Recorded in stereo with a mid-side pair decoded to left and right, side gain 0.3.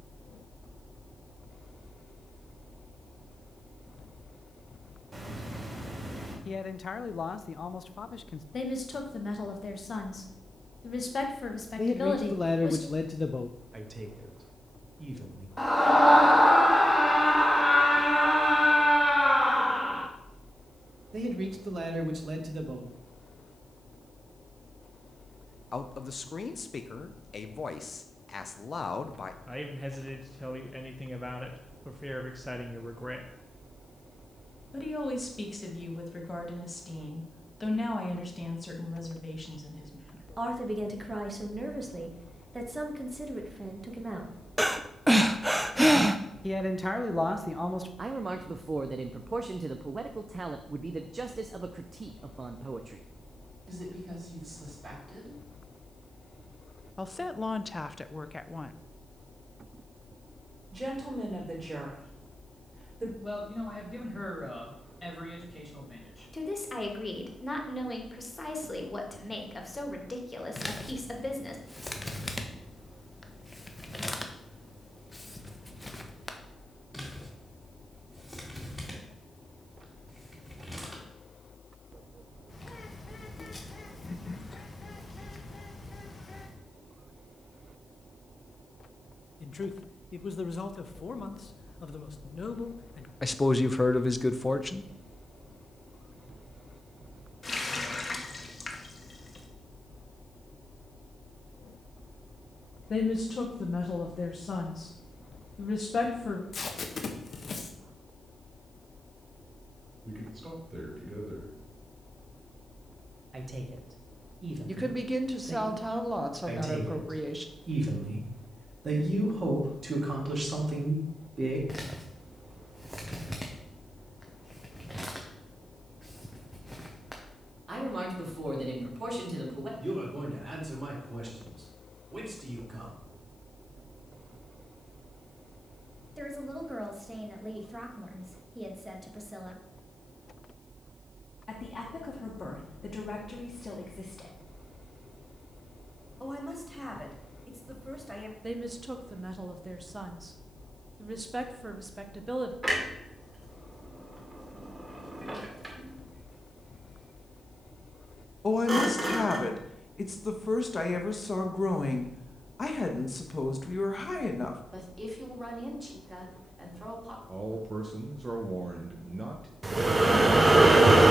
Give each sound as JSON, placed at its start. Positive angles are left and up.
{"t": 5.1, "sound": "a hiss", "azimuth_deg": -30, "distance_m": 2.5}
{"t": 6.5, "sound": "a man speaking", "azimuth_deg": 55, "distance_m": 0.5}
{"t": 8.5, "sound": "a woman speaking", "azimuth_deg": 50, "distance_m": 1.3}
{"t": 11.8, "sound": "a man speaking", "azimuth_deg": 30, "distance_m": 0.5}
{"t": 13.7, "sound": "a man speaking", "azimuth_deg": -35, "distance_m": 1.4}
{"t": 15.6, "sound": "a scream", "azimuth_deg": 0, "distance_m": 1.7}
{"t": 21.1, "sound": "a man speaking", "azimuth_deg": -60, "distance_m": 1.3}
{"t": 25.7, "sound": "a man speaking", "azimuth_deg": 45, "distance_m": 0.8}
{"t": 29.5, "sound": "a man speaking", "azimuth_deg": -5, "distance_m": 0.7}
{"t": 34.7, "sound": "a woman speaking", "azimuth_deg": 25, "distance_m": 1.9}
{"t": 40.4, "sound": "a woman speaking", "azimuth_deg": -30, "distance_m": 1.3}
{"t": 44.6, "sound": "breathing", "azimuth_deg": -10, "distance_m": 0.6}
{"t": 46.4, "sound": "a man speaking", "azimuth_deg": 5, "distance_m": 0.9}
{"t": 48.0, "sound": "a man speaking", "azimuth_deg": -45, "distance_m": 0.5}
{"t": 53.7, "sound": "a woman speaking", "azimuth_deg": -50, "distance_m": 3.5}
{"t": 57.0, "sound": "a woman speaking", "azimuth_deg": 20, "distance_m": 0.6}
{"t": 60.7, "sound": "a woman speaking", "azimuth_deg": -35, "distance_m": 4.0}
{"t": 63.2, "sound": "a man speaking", "azimuth_deg": 10, "distance_m": 2.0}
{"t": 66.3, "sound": "a woman speaking", "azimuth_deg": 20, "distance_m": 1.8}
{"t": 70.6, "sound": "a man speaking", "azimuth_deg": 10, "distance_m": 1.3}
{"t": 76.9, "sound": "a man speaking", "azimuth_deg": -10, "distance_m": 2.0}
{"t": 82.5, "sound": "a bird", "azimuth_deg": 35, "distance_m": 1.1}
{"t": 89.4, "sound": "a man speaking", "azimuth_deg": 50, "distance_m": 0.8}
{"t": 93.2, "sound": "a man speaking", "azimuth_deg": 20, "distance_m": 0.6}
{"t": 97.4, "sound": "a running tap", "azimuth_deg": 35, "distance_m": 1.2}
{"t": 102.9, "sound": "a woman speaking", "azimuth_deg": 55, "distance_m": 1.2}
{"t": 106.5, "sound": "tape being pulled", "azimuth_deg": 55, "distance_m": 1.1}
{"t": 110.0, "sound": "a man speaking", "azimuth_deg": -40, "distance_m": 4.0}
{"t": 113.3, "sound": "a man speaking", "azimuth_deg": -50, "distance_m": 1.7}
{"t": 114.7, "sound": "a woman speaking", "azimuth_deg": -15, "distance_m": 1.2}
{"t": 116.5, "sound": "a man speaking", "azimuth_deg": -50, "distance_m": 3.0}
{"t": 121.7, "sound": "a man speaking", "azimuth_deg": -10, "distance_m": 1.0}
{"t": 127.7, "sound": "a man speaking", "azimuth_deg": -50, "distance_m": 3.0}
{"t": 129.8, "sound": "a man speaking", "azimuth_deg": -35, "distance_m": 3.5}
{"t": 136.2, "sound": "a woman speaking", "azimuth_deg": -20, "distance_m": 1.8}
{"t": 141.5, "sound": "a woman speaking", "azimuth_deg": 45, "distance_m": 1.6}
{"t": 146.2, "sound": "a woman speaking", "azimuth_deg": -5, "distance_m": 2.5}
{"t": 148.4, "sound": "a woman speaking", "azimuth_deg": -30, "distance_m": 1.2}
{"t": 152.6, "sound": "a clunk", "azimuth_deg": -25, "distance_m": 2.0}
{"t": 158.4, "sound": "a woman speaking", "azimuth_deg": 35, "distance_m": 1.4}
{"t": 164.7, "sound": "a woman speaking", "azimuth_deg": -25, "distance_m": 2.5}
{"t": 167.3, "sound": "a man speaking", "azimuth_deg": -40, "distance_m": 1.1}
{"t": 169.6, "sound": "breathing", "azimuth_deg": -40, "distance_m": 1.0}